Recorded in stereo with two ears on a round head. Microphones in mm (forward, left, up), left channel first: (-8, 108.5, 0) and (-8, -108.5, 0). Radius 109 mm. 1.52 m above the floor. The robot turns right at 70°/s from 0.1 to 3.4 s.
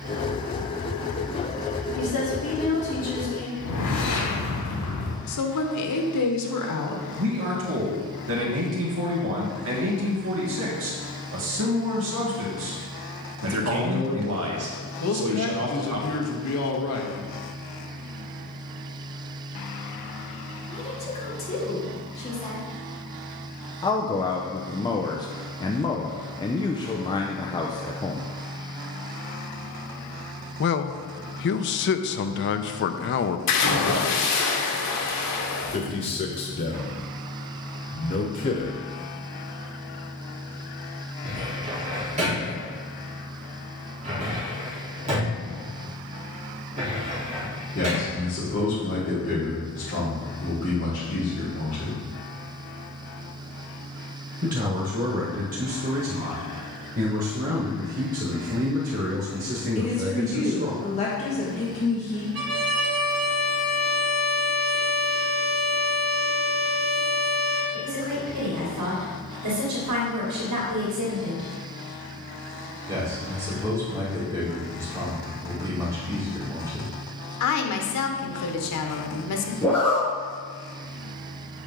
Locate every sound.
1.9 s a woman speaking: 70° left, 3 m; by 3.5 s 170° left, 3 m
3.6 s a whoosh: 75° left (ahead or behind), 3.5 m
5.3 s a woman speaking: 75° left (ahead or behind), 1.4 m
7.1 s a man speaking: 60° right (ahead or behind), 2 m
13.4 s a man speaking: 65° right (ahead or behind), 1.7 m
15.0 s a man speaking: 65° left (ahead or behind), 1.5 m
20.7 s a woman speaking: 25° left (ahead or behind), 3 m
23.8 s a man speaking: 20° left (ahead or behind), 0.6 m
30.6 s a man speaking: 45° left (ahead or behind), 0.6 m
33.5 s a splash: 75° left (ahead or behind), 1.9 m
35.7 s a man speaking: 35° left (ahead or behind), 0.9 m
41.2 s a cupboard door: 30° right (ahead or behind), 3 m
47.8 s a man speaking: 35° left (ahead or behind), 4 m
54.4 s a man speaking: 35° right (ahead or behind), 1.1 m
59.8 s a woman speaking: 30° left (ahead or behind), 1.7 m
62.4 s a violin: 45° right (ahead or behind), 2 m
67.7 s a woman speaking: 75° right (ahead or behind), 2.5 m
72.9 s a man speaking: 15° right (ahead or behind), 3.5 m
77.4 s a woman speaking: 70° left (ahead or behind), 1.2 m
79.6 s a zipper: 5° left (ahead or behind), 3.5 m